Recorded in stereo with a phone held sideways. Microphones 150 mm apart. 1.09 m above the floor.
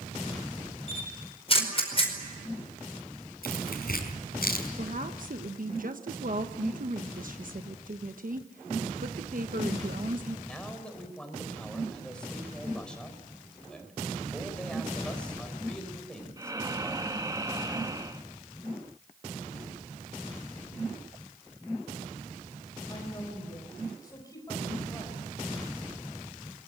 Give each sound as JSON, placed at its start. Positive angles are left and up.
{"t": 0.9, "sound": "a camera shutter", "side_deg": 40, "distance_m": 4.5}
{"t": 3.4, "sound": "tearing paper", "side_deg": 80, "distance_m": 4.5}
{"t": 4.8, "sound": "a woman speaking", "side_deg": -65, "distance_m": 1.1}
{"t": 10.5, "sound": "a man speaking", "side_deg": 5, "distance_m": 4.0}
{"t": 16.4, "sound": "breathing", "side_deg": -25, "distance_m": 0.9}
{"t": 22.9, "sound": "a woman speaking", "side_deg": 25, "distance_m": 4.5}